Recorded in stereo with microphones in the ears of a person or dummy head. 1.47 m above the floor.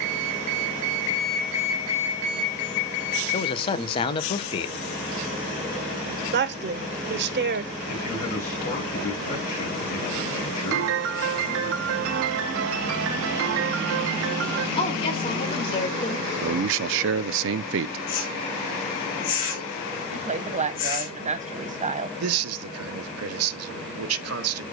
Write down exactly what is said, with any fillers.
There was a sudden sound of hoofbeats. Lastly, he stared. If you had a spark of affection for the Oh, yes, I know you, sir. Or you shall share the same fate. Play the black guy, masterly style. This is the kind of criticism which constitutes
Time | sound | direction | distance
3.3 | a man speaking | 25° left (ahead or behind) | 1.1 m
6.3 | a woman speaking | 55° right (ahead or behind) | 1.1 m
7.9 | a man speaking | 50° left (ahead or behind) | 6.5 m
10.7 | a piano | 70° right (ahead or behind) | 1.0 m
14.8 | a woman speaking | 30° left (ahead or behind) | 2 m
16.4 | a man speaking | 70° right (ahead or behind) | 0.5 m
18.1 | a whoosh | 45° left (ahead or behind) | 6 m
20.1 | a woman speaking | 35° right (ahead or behind) | 1.3 m
22.2 | a man speaking | 80° right | 1.3 m